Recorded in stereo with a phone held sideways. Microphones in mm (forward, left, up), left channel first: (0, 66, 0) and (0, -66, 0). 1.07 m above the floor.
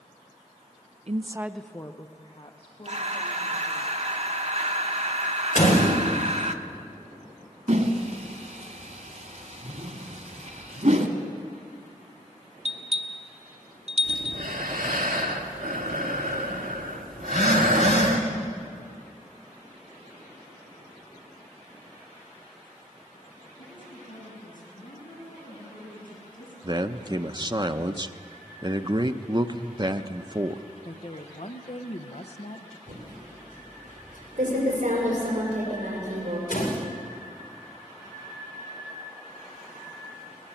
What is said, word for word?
Inside the fort were perhaps... Then came a silence and a great looking back and forth. But there was one thing you must not do. This is the sound of someone taking a deep breath.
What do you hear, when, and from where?
1.1 s a woman speaking: 50° right (ahead or behind), 0.6 m; by 3.9 s 50° left (ahead or behind), 2.5 m
2.9 s breathing: 55° right (ahead or behind), 1.0 m
5.5 s a door slam: 60° left (ahead or behind), 4 m
7.7 s a whoosh: 60° right (ahead or behind), 1.6 m
12.7 s a bell: 50° right (ahead or behind), 0.9 m
14.0 s breathing: 80° right, 1.7 m
17.2 s a phone buzzing: 55° left (ahead or behind), 4 m
23.6 s a woman speaking: 75° left (ahead or behind), 8 m
26.6 s a man speaking: 30° right (ahead or behind), 0.7 m
30.9 s a woman speaking: 50° left (ahead or behind), 1.1 m
32.9 s typing on a keyboard: 65° right (ahead or behind), 4.5 m
36.5 s a door slam: 80° left, 3 m